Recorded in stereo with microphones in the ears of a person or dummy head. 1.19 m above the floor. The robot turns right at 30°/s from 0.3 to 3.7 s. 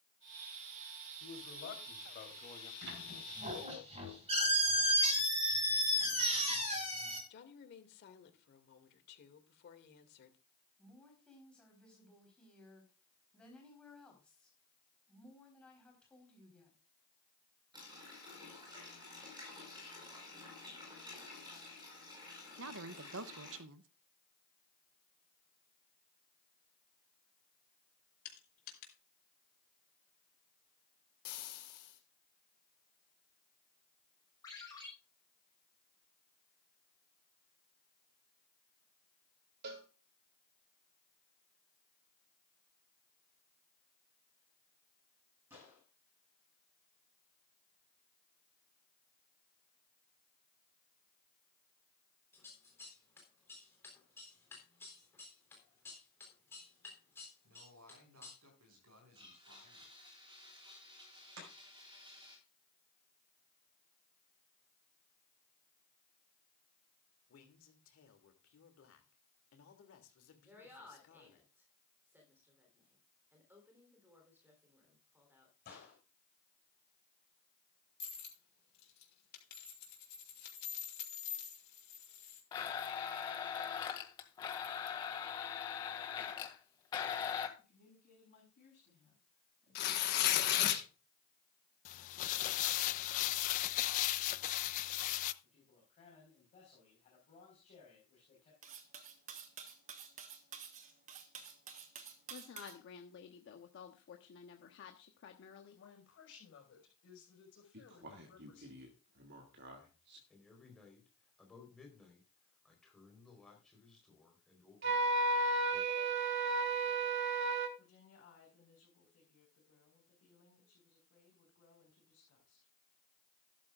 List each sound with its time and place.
1.2 s a man speaking: 100° left, 3.5 m; by 2.7 s 145° left, 3.5 m
2.8 s a squeak: 60° right (ahead or behind), 4.5 m; by 7.2 s 35° right (ahead or behind), 4.5 m
7.3 s a woman speaking: 60° left (ahead or behind), 2 m
10.8 s a woman speaking: 10° left (ahead or behind), 4 m
17.7 s a running tap: 20° right (ahead or behind), 5 m
22.6 s a woman speaking: 70° right (ahead or behind), 0.7 m
28.2 s crushing: 50° left (ahead or behind), 3.5 m
31.2 s frying: 55° left (ahead or behind), 1.7 m
34.4 s a ringtone: 20° left (ahead or behind), 7.5 m
39.6 s a cowbell: 50° right (ahead or behind), 1.3 m
45.5 s a gunshot: 10° right (ahead or behind), 9 m
52.3 s scissors: 15° left (ahead or behind), 3.5 m
57.4 s a man speaking: 70° right (ahead or behind), 4.5 m
59.1 s a blender: 25° right (ahead or behind), 2.5 m
61.4 s chopping: 85° right, 5.5 m
67.3 s a man speaking: 75° left (ahead or behind), 2.5 m
70.5 s a woman speaking: 10° right (ahead or behind), 3.5 m
75.7 s a gunshot: 50° left (ahead or behind), 8 m
78.0 s a dropped coin: 60° left (ahead or behind), 3.5 m
82.5 s a blender: 20° left (ahead or behind), 1.7 m
87.6 s a woman speaking: 45° left (ahead or behind), 9 m
89.8 s tearing paper: 55° left (ahead or behind), 1.4 m
91.8 s crumpling: 45° left (ahead or behind), 0.7 m
95.4 s a man speaking: 40° left (ahead or behind), 4.5 m
98.6 s cutlery clinking: 40° right (ahead or behind), 0.6 m
102.3 s a woman speaking: 60° left (ahead or behind), 1.2 m
105.7 s a woman speaking: 70° left (ahead or behind), 5.5 m
107.7 s a man speaking: 60° right (ahead or behind), 1.8 m
110.3 s a man speaking: 5° left (ahead or behind), 4 m
114.8 s a flute: 60° right (ahead or behind), 1.3 m
117.8 s a woman speaking: 50° left (ahead or behind), 5 m